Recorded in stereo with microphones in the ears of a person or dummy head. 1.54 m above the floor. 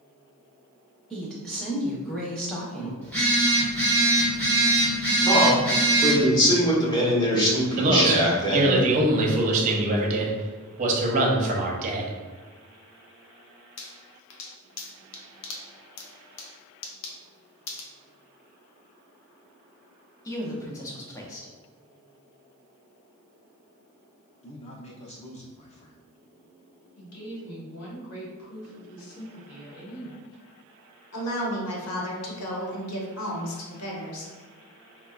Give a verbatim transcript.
Pete, send you gray stocking. Oh, we've been sitting with the men in their sleeping Look, shack. Then. Nearly the only foolish thing you ever did was to run from our dead. Here the princess was placed. Do not make us lose it, my friend. He gave me one great proof of his sympathy at any moment. Allow me, my father, to go and give alms to the beggars.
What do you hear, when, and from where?
1.1 s a woman speaking: centre (ahead or behind), 0.8 m
3.0 s a phone buzzing: 10° left (ahead or behind), 0.9 m
5.2 s a man speaking: 25° left (ahead or behind), 1.1 m
7.7 s a man speaking: 40° right (ahead or behind), 0.8 m
13.8 s a pop: 80° left, 0.5 m
20.2 s a man speaking: 15° left (ahead or behind), 0.6 m
24.4 s a man speaking: 30° left (ahead or behind), 0.6 m
27.0 s a woman speaking: 80° left, 1.2 m
31.1 s a woman speaking: 85° left, 1.0 m